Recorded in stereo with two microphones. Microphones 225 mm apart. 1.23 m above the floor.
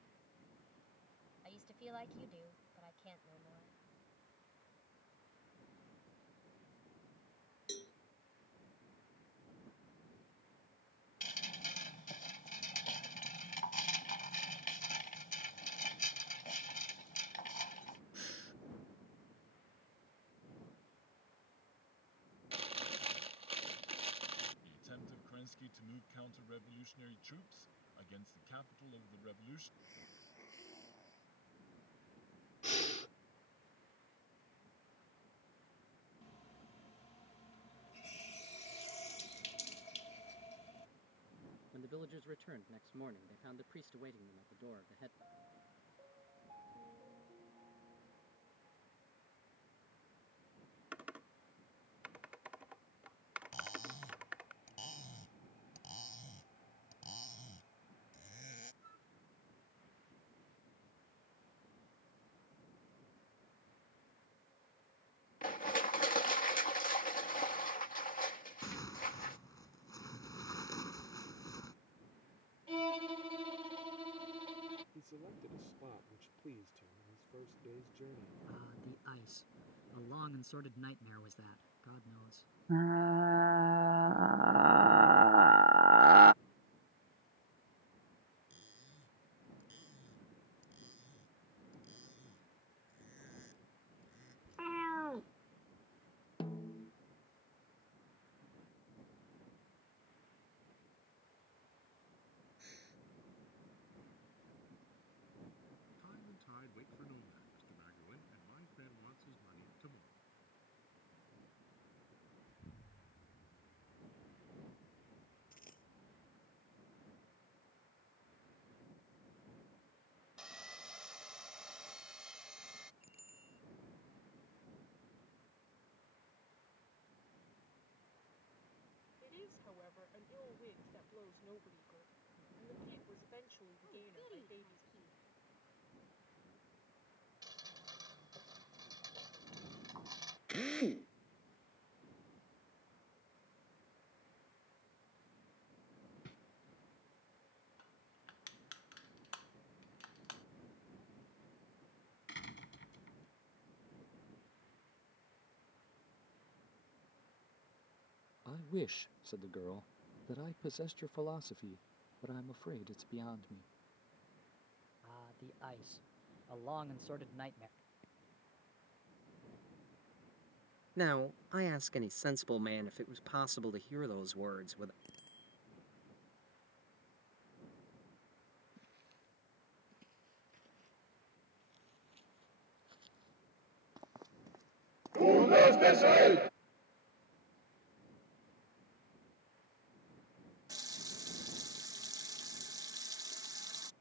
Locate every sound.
1.4 s a woman speaking: 5° right (ahead or behind)
7.7 s a cowbell: 50° left (ahead or behind)
11.2 s dripping: 40° left (ahead or behind)
18.1 s breathing: 70° right (ahead or behind)
22.5 s chewing: 25° right (ahead or behind)
24.6 s a man speaking: 75° left (ahead or behind)
29.8 s a hiss: 15° left (ahead or behind)
32.6 s breathing: 30° left (ahead or behind)
36.2 s a running tap: 25° left (ahead or behind)
41.7 s a man speaking: 60° right (ahead or behind)
45.2 s a piano: 25° right (ahead or behind)
50.9 s typing on a keyboard: 5° right (ahead or behind)
53.5 s cutlery clinking: 35° left (ahead or behind)
58.8 s a flute: 65° right (ahead or behind)
65.4 s crushing: 35° left (ahead or behind)
68.6 s tearing paper: 15° left (ahead or behind)
72.7 s a violin: 20° right (ahead or behind)
74.9 s a man speaking: 35° right (ahead or behind)
78.5 s a man speaking: 75° left (ahead or behind)
82.7 s frying: 45° right (ahead or behind)
88.5 s cutlery clinking: 55° left (ahead or behind)
94.5 s a cat meowing: 5° right (ahead or behind)
96.4 s a snare drum: 20° left (ahead or behind)
102.6 s breathing: 50° right (ahead or behind)
106.0 s a man speaking: 60° left (ahead or behind)
112.5 s an explosion: 55° left (ahead or behind)
115.5 s a dropped coin: 40° left (ahead or behind)
120.4 s sawing: 5° right (ahead or behind)
123.0 s a bicycle bell: 25° left (ahead or behind)
129.2 s a woman speaking: 10° left (ahead or behind)
133.8 s a woman speaking: 25° left (ahead or behind)
137.4 s dripping: 15° right (ahead or behind)
140.5 s a drill: 5° left (ahead or behind)
146.2 s a whoosh: 55° left (ahead or behind)
147.8 s crushing: 85° left
152.3 s a door slam: 55° left (ahead or behind)
158.4 s a man speaking: 20° left (ahead or behind)
165.0 s a man speaking: 5° right (ahead or behind)
167.8 s a crack: 50° left (ahead or behind)
171.0 s a man speaking: 65° right (ahead or behind)
175.0 s a bicycle bell: 20° left (ahead or behind)
178.8 s footsteps: 50° right (ahead or behind); by 185.3 s 10° right (ahead or behind)
185.2 s a shout: 45° right (ahead or behind)
190.7 s a running tap: 15° right (ahead or behind)